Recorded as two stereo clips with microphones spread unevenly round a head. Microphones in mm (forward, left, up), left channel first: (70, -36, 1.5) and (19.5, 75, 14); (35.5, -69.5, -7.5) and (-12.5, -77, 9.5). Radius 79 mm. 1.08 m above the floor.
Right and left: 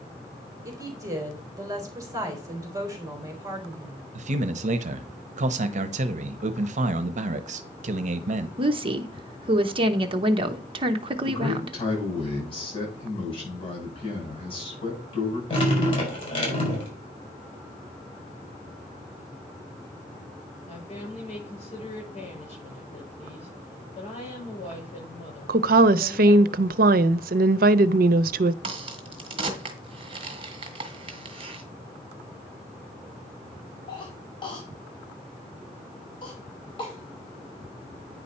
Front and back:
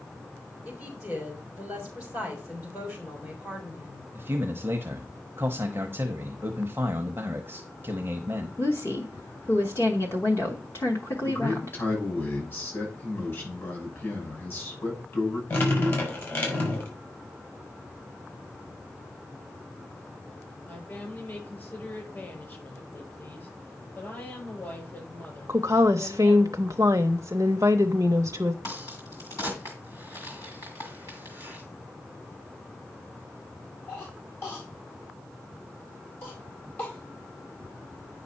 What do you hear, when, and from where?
0.7 s a woman speaking: 50° left, 3.5 m
4.2 s a man speaking: 115° left, 0.7 m
8.6 s a woman speaking: 65° left, 0.9 m
11.2 s a man speaking: 25° right, 6 m
15.5 s dripping: 20° right, 5 m
20.7 s a woman speaking: 35° right, 5.5 m
25.5 s a woman speaking: 120° left, 0.5 m
28.6 s a crack: 75° left, 1.9 m
33.9 s a cough: 20° right, 1.8 m